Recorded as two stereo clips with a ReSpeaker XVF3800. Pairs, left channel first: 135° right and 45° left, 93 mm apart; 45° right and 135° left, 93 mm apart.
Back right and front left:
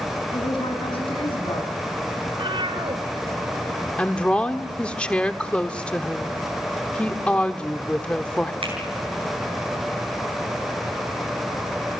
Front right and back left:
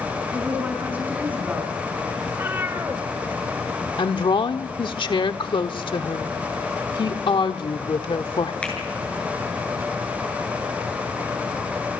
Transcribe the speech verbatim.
And drawing his chair close to her, he argued with her for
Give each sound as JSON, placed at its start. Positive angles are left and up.
{"t": 0.3, "sound": "a woman speaking", "azimuth_deg": -150, "distance_m": 4.5}
{"t": 2.3, "sound": "a cat meowing", "azimuth_deg": 70, "distance_m": 2.0}
{"t": 4.0, "sound": "a woman speaking", "azimuth_deg": -60, "distance_m": 1.3}
{"t": 8.6, "sound": "a finger snap", "azimuth_deg": 35, "distance_m": 9.0}